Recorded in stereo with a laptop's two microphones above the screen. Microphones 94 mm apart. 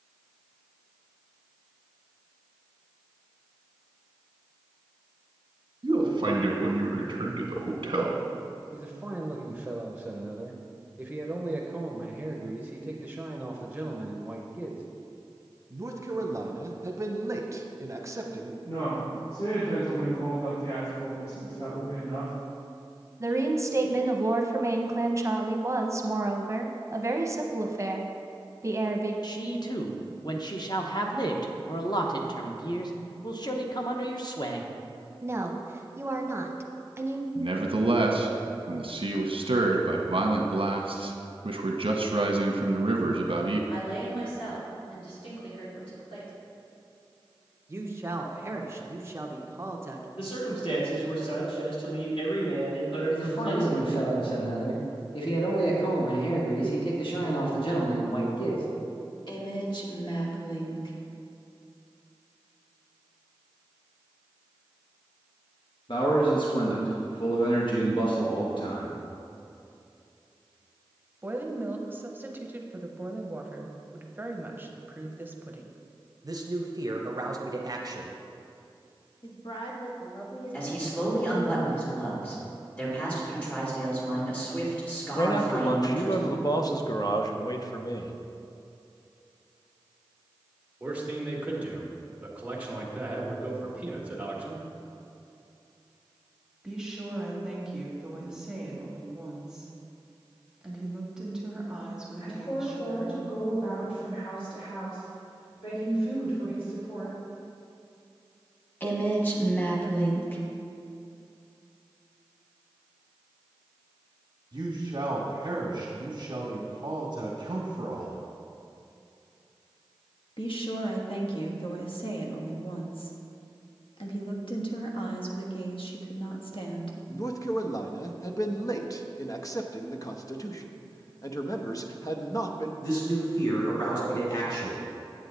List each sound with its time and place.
5.8 s a man speaking: 55° right (ahead or behind), 1.8 m
8.7 s a man speaking: 15° right (ahead or behind), 0.5 m
15.7 s a man speaking: 30° right (ahead or behind), 0.8 m
18.6 s a woman speaking: 45° left (ahead or behind), 3 m
23.2 s a woman speaking: 30° right (ahead or behind), 0.6 m
29.2 s a man speaking: 50° left (ahead or behind), 0.8 m
35.2 s a woman speaking: 25° right (ahead or behind), 0.6 m
37.4 s a man speaking: 75° right (ahead or behind), 1.1 m
43.7 s a woman speaking: 80° left, 3 m
47.7 s a man speaking: 30° right (ahead or behind), 1.1 m
50.2 s a man speaking: 85° left, 2.5 m
53.1 s a man speaking: 70° left (ahead or behind), 1.6 m
59.3 s a woman speaking: 55° left (ahead or behind), 1.9 m
65.9 s a man speaking: 60° left (ahead or behind), 1.1 m
71.2 s a woman speaking: 20° right (ahead or behind), 0.7 m
76.2 s a man speaking: 40° right (ahead or behind), 0.8 m
79.2 s a woman speaking: 65° left (ahead or behind), 1.6 m
80.5 s a man speaking: 15° left (ahead or behind), 3.5 m
85.2 s a man speaking: 45° left (ahead or behind), 0.7 m
90.8 s a man speaking: 15° right (ahead or behind), 1.9 m
96.6 s a woman speaking: 10° right (ahead or behind), 2.5 m
102.2 s a woman speaking: 80° left, 3.5 m
108.8 s a woman speaking: 20° left (ahead or behind), 1.2 m
114.5 s a man speaking: 50° right (ahead or behind), 1.8 m
120.4 s a woman speaking: 70° left (ahead or behind), 1.3 m
127.1 s a man speaking: 40° left (ahead or behind), 0.9 m
132.8 s a man speaking: 50° left (ahead or behind), 2.5 m